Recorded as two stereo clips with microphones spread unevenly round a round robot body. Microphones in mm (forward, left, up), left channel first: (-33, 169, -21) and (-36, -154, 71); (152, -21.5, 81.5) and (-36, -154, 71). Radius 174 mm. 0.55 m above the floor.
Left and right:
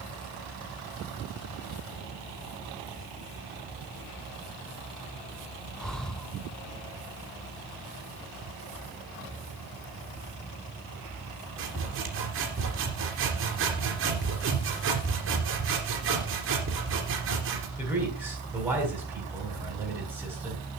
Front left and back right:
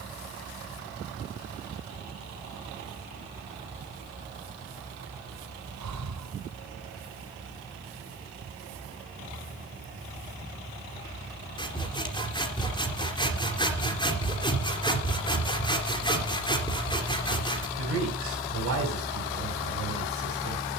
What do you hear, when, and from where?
5.8 s breathing: 175° right, 0.7 m
11.6 s sawing: 35° right, 2.5 m
17.8 s a man speaking: 175° right, 5.5 m